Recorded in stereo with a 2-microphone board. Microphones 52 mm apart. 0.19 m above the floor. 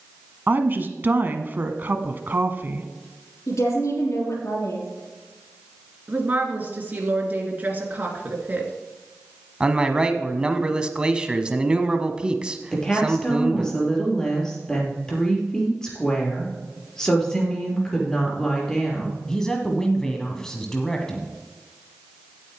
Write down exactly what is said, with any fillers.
I'm just dying for a cup of coffee." "He doesn't even know what love is." It was marvelous to see Lord David dress a cock for the pit. On my right were numberless glaciers and innumerable peaks. The capstone was a little less than three feet square, so Simeon could not lie down. He's at the wind vane offices directing.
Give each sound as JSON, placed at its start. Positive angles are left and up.
{"t": 0.5, "sound": "a woman speaking", "side_deg": -40, "distance_m": 1.2}
{"t": 3.5, "sound": "a woman speaking", "side_deg": 70, "distance_m": 4.5}
{"t": 6.1, "sound": "a woman speaking", "side_deg": -35, "distance_m": 3.0}
{"t": 9.6, "sound": "a man speaking", "side_deg": -20, "distance_m": 1.1}
{"t": 12.7, "sound": "a woman speaking", "side_deg": 15, "distance_m": 5.0}
{"t": 19.3, "sound": "a man speaking", "side_deg": 10, "distance_m": 1.4}